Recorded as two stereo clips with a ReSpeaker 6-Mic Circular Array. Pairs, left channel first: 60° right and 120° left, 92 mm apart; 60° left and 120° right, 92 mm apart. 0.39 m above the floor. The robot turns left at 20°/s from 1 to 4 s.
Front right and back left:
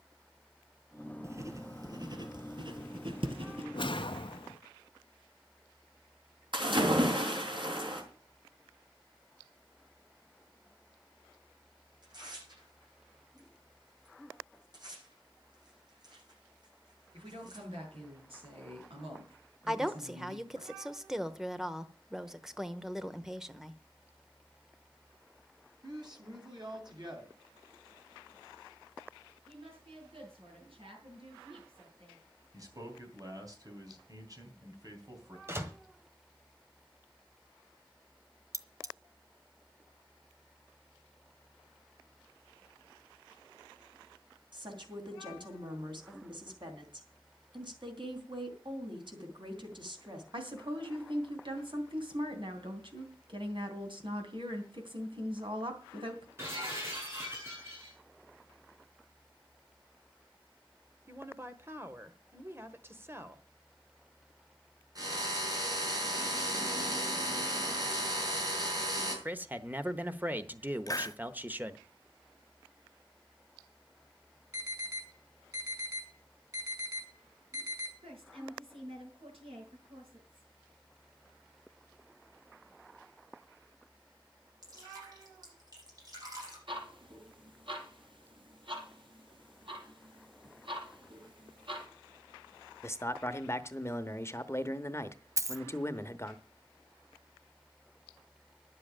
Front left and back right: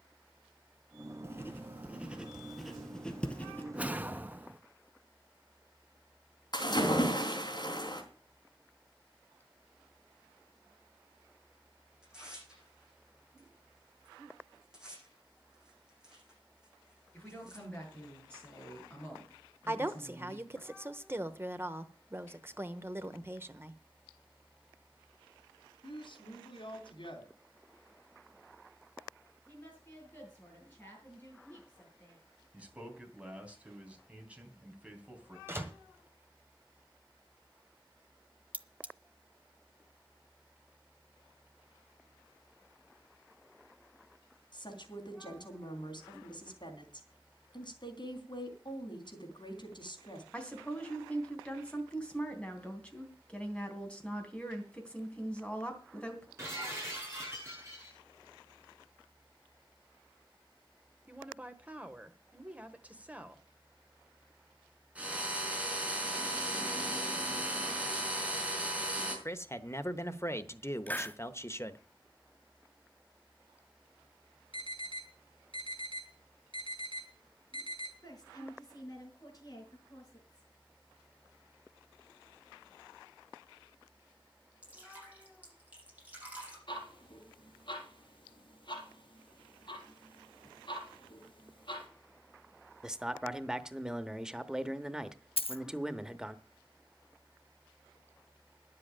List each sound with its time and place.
1.2 s writing: straight behind, 2.0 m; by 3.6 s 130° left, 2.0 m
3.7 s a whoosh: 45° right, 0.5 m; by 4.6 s 50° right, 0.5 m
6.5 s a splash: 100° left, 4 m
12.0 s tearing paper: 160° left, 8 m
17.1 s a woman speaking: 135° left, 7 m
19.7 s a woman speaking: 160° right, 0.9 m
25.8 s a woman speaking: 85° left, 3.5 m
29.5 s a woman speaking: 130° left, 8.5 m
32.5 s a man speaking: 165° left, 3.5 m
35.5 s a door slam: straight behind, 1.8 m
38.5 s cutlery clinking: 170° left, 0.8 m
44.5 s a woman speaking: 90° left, 3.5 m
50.3 s a woman speaking: 140° left, 3 m
56.4 s breaking glass: straight behind, 8.5 m
61.1 s a woman speaking: 170° left, 1.4 m
65.0 s a drill: 165° left, 5 m
69.2 s a man speaking: 70° left, 0.9 m
70.9 s a hiss: 10° right, 0.6 m
74.5 s an alarm: 70° left, 5 m
78.0 s a woman speaking: 110° left, 5.5 m
84.6 s dripping: 170° left, 7 m
86.7 s ticking: 95° left, 4 m
92.8 s a man speaking: 45° right, 0.9 m
95.4 s a dropped coin: 65° left, 0.6 m